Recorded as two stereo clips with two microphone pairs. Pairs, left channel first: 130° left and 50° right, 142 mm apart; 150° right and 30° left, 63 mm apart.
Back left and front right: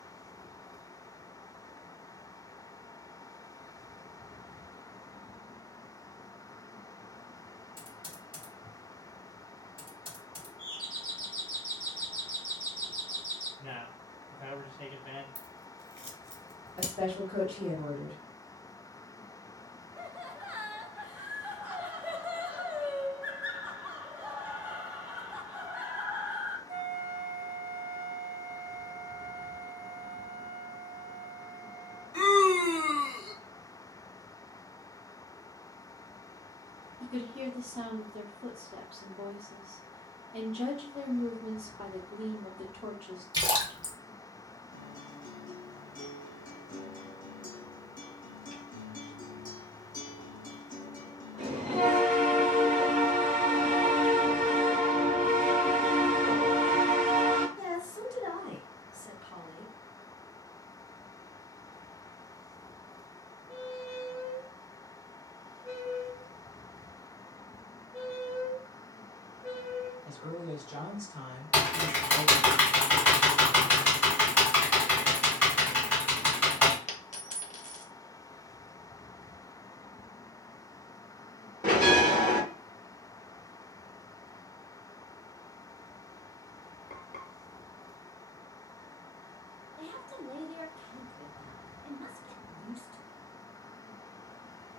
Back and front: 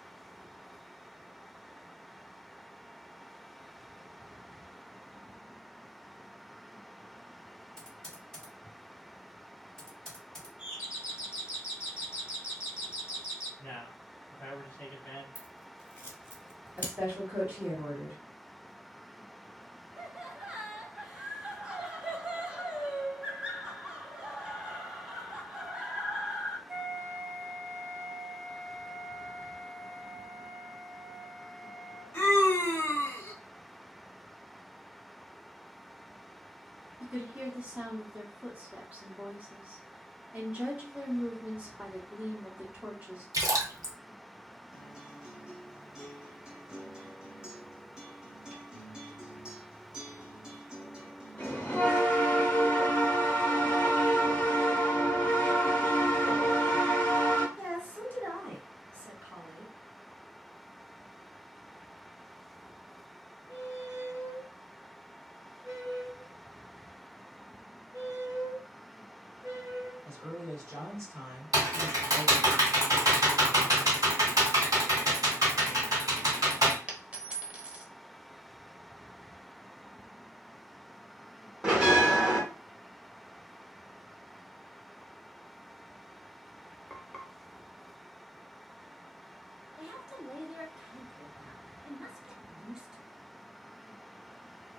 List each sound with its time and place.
7.8 s typing on a keyboard: 70° right, 1.1 m
10.6 s a doorbell: 25° right, 2.0 m
13.6 s a man speaking: 90° right, 1.4 m
15.3 s scissors: 95° right, 0.9 m
16.8 s a woman speaking: 15° right, 1.5 m
20.0 s laughter: straight ahead, 0.5 m
26.7 s a flute: straight ahead, 1.3 m
32.1 s a scream: 105° right, 1.1 m
37.0 s a woman speaking: 25° right, 1.2 m
43.3 s a splash: 15° left, 0.8 m
44.7 s a guitar: 110° left, 0.7 m
51.4 s a bell: 85° right, 0.8 m
57.6 s a woman speaking: 80° left, 1.3 m
63.5 s a squeak: 30° left, 1.3 m
70.0 s a woman speaking: 10° left, 1.5 m
71.5 s typing on a keyboard: 50° left, 1.3 m
76.9 s a dropped coin: 100° left, 0.6 m
81.6 s a bell: 40° right, 1.1 m
86.9 s frying: 115° left, 0.7 m
89.8 s a woman speaking: 45° right, 0.8 m